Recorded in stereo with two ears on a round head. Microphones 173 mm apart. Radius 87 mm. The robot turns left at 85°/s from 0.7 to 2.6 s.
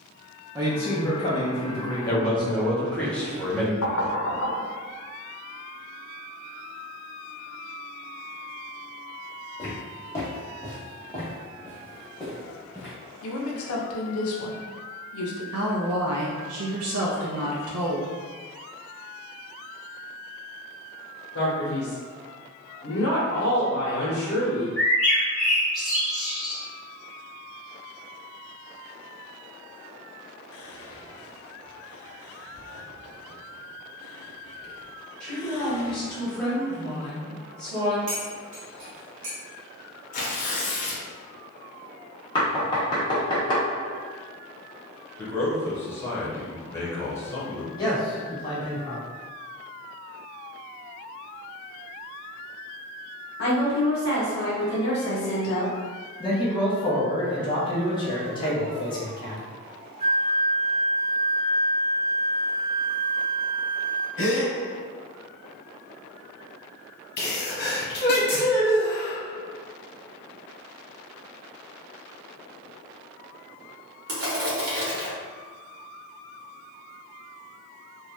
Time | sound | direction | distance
0.6 | a man speaking | 165° right | 0.6 m
2.1 | a man speaking | 50° left | 0.9 m
3.8 | knocking | 80° left | 0.7 m
9.6 | footsteps | 15° left (ahead or behind) | 1.4 m
13.2 | a woman speaking | 80° left | 0.6 m
15.5 | a woman speaking | 85° right | 0.5 m
21.4 | a man speaking | 65° left (ahead or behind) | 1.0 m
24.8 | a bird | centre (ahead or behind) | 1.2 m
30.5 | whispering | 70° left (ahead or behind) | 0.6 m
35.2 | a woman speaking | 5° left (ahead or behind) | 1.3 m
38.1 | cutlery clinking | 70° right (ahead or behind) | 1.2 m
40.1 | tearing paper | 40° left (ahead or behind) | 0.6 m
42.4 | knocking | 20° left (ahead or behind) | 0.9 m
45.2 | a man speaking | 15° left (ahead or behind) | 0.9 m
47.8 | a man speaking | 20° left (ahead or behind) | 1.2 m
53.4 | a woman speaking | 55° left (ahead or behind) | 1.2 m
56.2 | a man speaking | 25° left (ahead or behind) | 0.6 m
60.0 | a flute | 30° right (ahead or behind) | 0.8 m
64.2 | a gasp | 40° left (ahead or behind) | 1.0 m
67.2 | a sneeze | 55° left (ahead or behind) | 1.1 m
74.1 | crushing | 75° right (ahead or behind) | 1.1 m